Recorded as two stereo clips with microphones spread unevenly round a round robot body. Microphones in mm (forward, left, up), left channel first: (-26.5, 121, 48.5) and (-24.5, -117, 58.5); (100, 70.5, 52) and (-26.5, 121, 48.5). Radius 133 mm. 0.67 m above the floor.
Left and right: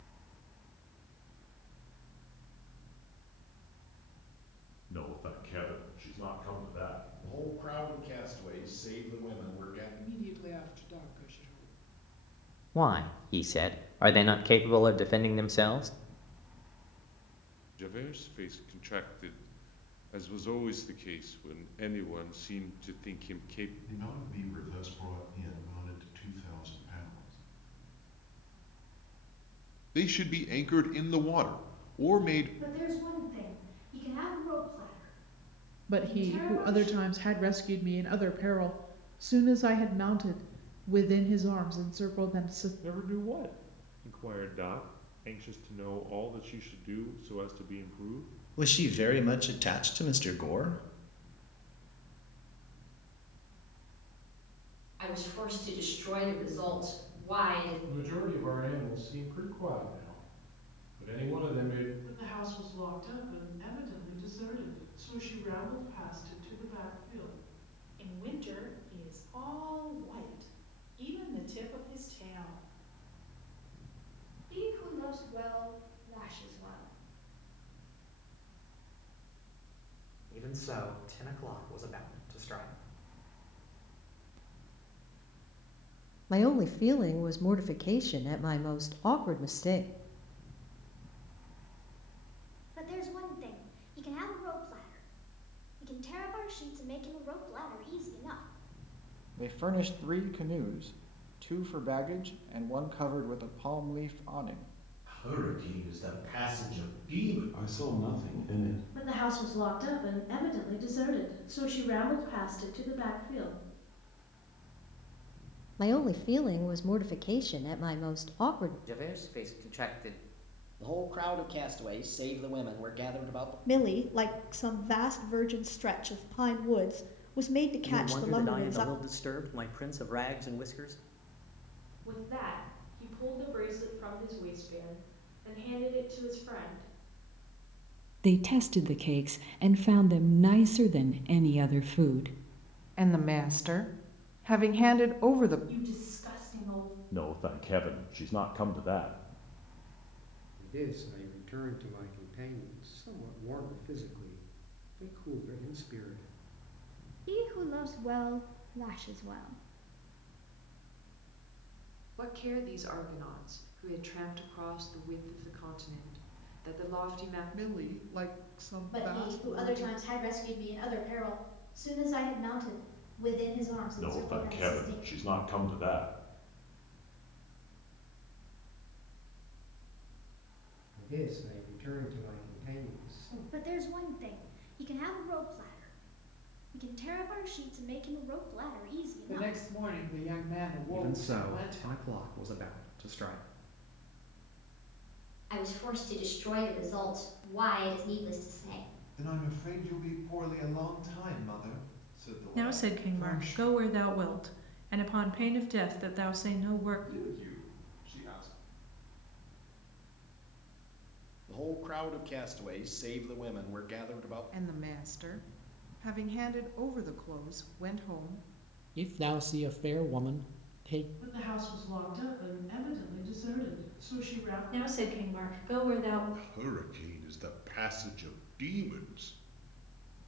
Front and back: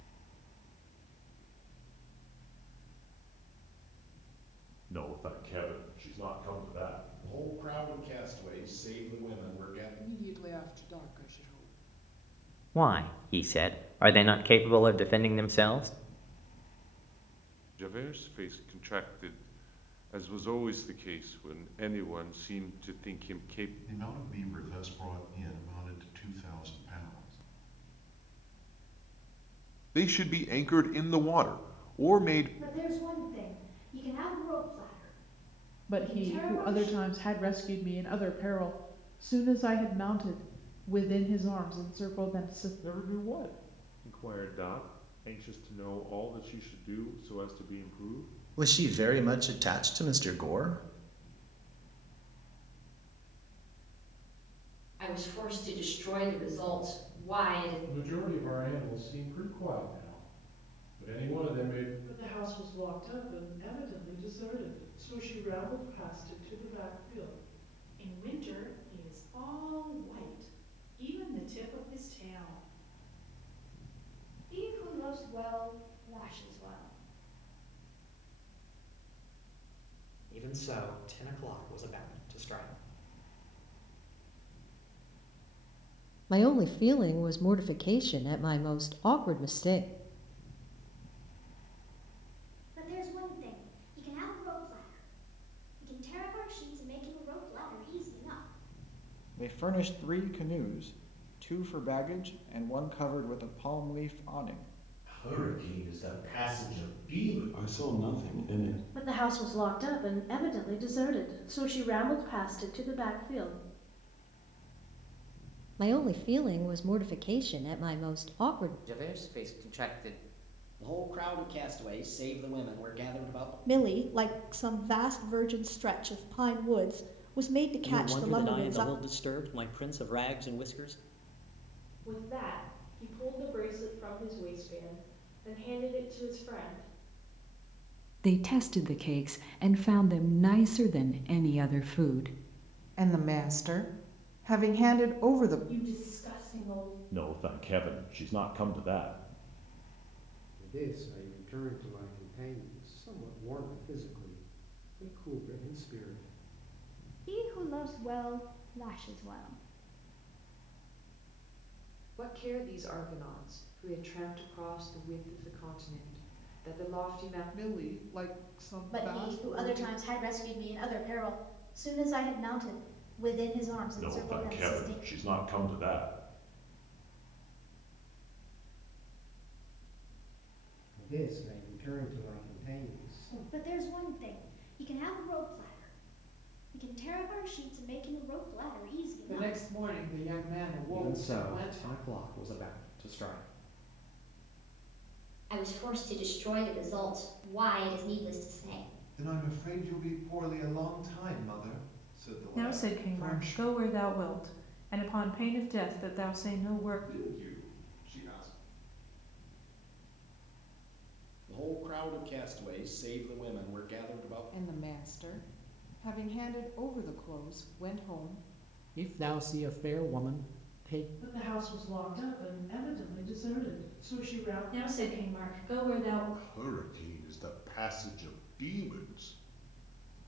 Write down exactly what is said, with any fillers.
No, thank heaven, she's not come to that. The whole crowd of castaways, save the women, were gathered immediately after dark, I should hope. Why, he said, are they not capable of defending themselves? Javert's face contracted, as was always the case when anyone seemed to think him capable. The amount of beaver thus brought in amounted to two thousand pounds. They should be anchored in the water, or made... But there's one thing. You can have a rope ladder. But he, who other times had rescued me in other peril, soon as I had mounted, within his arms encircled and... Never do what? Inquired Dot, anxious to know all that she should do so as to be improved. Was she very much attached to Mister Gore? I was forced to destroy the results. Why? The majority of our animals seem pretty quiet now. But any one of them may... But the house was locked up and evidently deserted. So she rambled past it to the back field. In winter, he is all white, even the tip of his tail. Beaver who loves well, lashes well. Even so, ten o'clock was about to strike. My only feeling was mortification at my most awkward mistake. But there's one thing. You can have a rope ladder. We can tear up our sheets and make him a rope ladder easy enough. They furnished three canoes, two for baggage and one covered with a palm leaf awning. A hurricane is the passage of beaver. I saw nothing in it. But the house was locked up and evidently deserted, so she rambled past it to the back field. My only feeling was mortification at my most awkward... Javert's face contracted. The whole crowd of castaways, save the women, were gathered about the... Millie, like some vast virgin stretch of pine woods, was made to catch the lumbermen's... No wonder that I am a little disturbed, my prince of rags and whiskers. With that, he pulled the bracelet from his waistband, then handed it to his friend. They tested the cakes and found them nicer than any other food. And the master, having handed over the... You disgusting old... No, thank heaven, she's not come to that. With this, I returned to my companions, somewhat warmer physically, but cooler in spirit. He who loves well, lashes well. What cared these Argonauts, who had tramped across the width of the continent, that the lofty map... Millie, like some... But he, who other times had rescued me in other peril, soon as I had mounted, within his arms... No, thank heaven, she's not come to that. With this, I returned to my companions. But there's one thing. You can have a rope ladder. We can tear up our sheets and make him a rope ladder easy enough. The next morning, the young man awoke... Even so, ten o'clock was about to strike. I was forced to destroy the result. Why, it is needless to say. Then I'm afraid you'll be poorly a long time, mother, said the lad. Now, said King Mark, go where thou wilt, and upon pain of death that thou say no word. Did you? She asked. The whole crowd of castaways, save the women, were gathered about... And the master, having handed over the clothes, went home. If thou see a fair woman, take... But the house was locked up and evidently deserted, so she rambled... Now, said King Mark, go where thou... A hurricane is the passage of demons.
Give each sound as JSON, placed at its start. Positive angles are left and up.
{"t": 4.9, "sound": "a man speaking", "azimuth_deg": 70, "distance_m": 1.0}
{"t": 7.2, "sound": "a man speaking", "azimuth_deg": 145, "distance_m": 3.0}
{"t": 10.0, "sound": "a woman speaking", "azimuth_deg": 40, "distance_m": 1.8}
{"t": 12.8, "sound": "a man speaking", "azimuth_deg": 40, "distance_m": 0.6}
{"t": 17.8, "sound": "a man speaking", "azimuth_deg": 90, "distance_m": 0.8}
{"t": 23.9, "sound": "a man speaking", "azimuth_deg": 80, "distance_m": 5.0}
{"t": 29.9, "sound": "a man speaking", "azimuth_deg": 50, "distance_m": 0.7}
{"t": 32.6, "sound": "a woman speaking", "azimuth_deg": -110, "distance_m": 6.0}
{"t": 35.9, "sound": "a woman speaking", "azimuth_deg": -100, "distance_m": 0.6}
{"t": 42.8, "sound": "a man speaking", "azimuth_deg": -50, "distance_m": 0.7}
{"t": 48.6, "sound": "a man speaking", "azimuth_deg": 120, "distance_m": 1.0}
{"t": 55.0, "sound": "a woman speaking", "azimuth_deg": -110, "distance_m": 7.0}
{"t": 57.9, "sound": "a man speaking", "azimuth_deg": -75, "distance_m": 4.5}
{"t": 62.0, "sound": "a woman speaking", "azimuth_deg": -55, "distance_m": 6.5}
{"t": 68.0, "sound": "a woman speaking", "azimuth_deg": -155, "distance_m": 3.5}
{"t": 74.5, "sound": "a woman speaking", "azimuth_deg": -135, "distance_m": 4.5}
{"t": 80.3, "sound": "a man speaking", "azimuth_deg": 10, "distance_m": 2.0}
{"t": 86.3, "sound": "a woman speaking", "azimuth_deg": 25, "distance_m": 0.6}
{"t": 92.8, "sound": "a woman speaking", "azimuth_deg": 180, "distance_m": 3.0}
{"t": 99.4, "sound": "a man speaking", "azimuth_deg": -30, "distance_m": 0.7}
{"t": 105.1, "sound": "a man speaking", "azimuth_deg": -45, "distance_m": 3.0}
{"t": 107.5, "sound": "a man speaking", "azimuth_deg": 20, "distance_m": 2.5}
{"t": 109.0, "sound": "a woman speaking", "azimuth_deg": 60, "distance_m": 1.8}
{"t": 115.8, "sound": "a woman speaking", "azimuth_deg": 150, "distance_m": 0.6}
{"t": 118.9, "sound": "a man speaking", "azimuth_deg": 150, "distance_m": 1.2}
{"t": 120.8, "sound": "a man speaking", "azimuth_deg": -155, "distance_m": 1.4}
{"t": 123.7, "sound": "a woman speaking", "azimuth_deg": 135, "distance_m": 1.0}
{"t": 127.8, "sound": "a man speaking", "azimuth_deg": 15, "distance_m": 0.8}
{"t": 132.1, "sound": "a woman speaking", "azimuth_deg": -110, "distance_m": 1.9}
{"t": 138.2, "sound": "a woman speaking", "azimuth_deg": -120, "distance_m": 0.5}
{"t": 143.0, "sound": "a woman speaking", "azimuth_deg": -170, "distance_m": 0.8}
{"t": 145.7, "sound": "a woman speaking", "azimuth_deg": -80, "distance_m": 3.5}
{"t": 147.1, "sound": "a man speaking", "azimuth_deg": 155, "distance_m": 0.7}
{"t": 150.6, "sound": "a man speaking", "azimuth_deg": -130, "distance_m": 1.6}
{"t": 157.3, "sound": "a woman speaking", "azimuth_deg": -105, "distance_m": 0.6}
{"t": 162.2, "sound": "a woman speaking", "azimuth_deg": -110, "distance_m": 1.7}
{"t": 167.5, "sound": "a woman speaking", "azimuth_deg": -110, "distance_m": 1.1}
{"t": 168.9, "sound": "a woman speaking", "azimuth_deg": 80, "distance_m": 3.5}
{"t": 174.0, "sound": "a man speaking", "azimuth_deg": 155, "distance_m": 2.0}
{"t": 181.0, "sound": "a man speaking", "azimuth_deg": -40, "distance_m": 4.0}
{"t": 183.5, "sound": "a woman speaking", "azimuth_deg": -45, "distance_m": 1.5}
{"t": 189.3, "sound": "a woman speaking", "azimuth_deg": 145, "distance_m": 1.8}
{"t": 190.9, "sound": "a man speaking", "azimuth_deg": -70, "distance_m": 0.9}
{"t": 195.5, "sound": "a woman speaking", "azimuth_deg": 120, "distance_m": 3.5}
{"t": 199.2, "sound": "a man speaking", "azimuth_deg": 150, "distance_m": 4.0}
{"t": 202.6, "sound": "a woman speaking", "azimuth_deg": -90, "distance_m": 1.0}
{"t": 207.1, "sound": "a man speaking", "azimuth_deg": -160, "distance_m": 4.0}
{"t": 211.5, "sound": "a man speaking", "azimuth_deg": 180, "distance_m": 1.5}
{"t": 214.5, "sound": "a woman speaking", "azimuth_deg": -65, "distance_m": 0.8}
{"t": 219.0, "sound": "a man speaking", "azimuth_deg": -140, "distance_m": 0.6}
{"t": 221.2, "sound": "a woman speaking", "azimuth_deg": -100, "distance_m": 7.0}
{"t": 224.7, "sound": "a woman speaking", "azimuth_deg": -150, "distance_m": 2.5}
{"t": 226.3, "sound": "a man speaking", "azimuth_deg": -75, "distance_m": 1.2}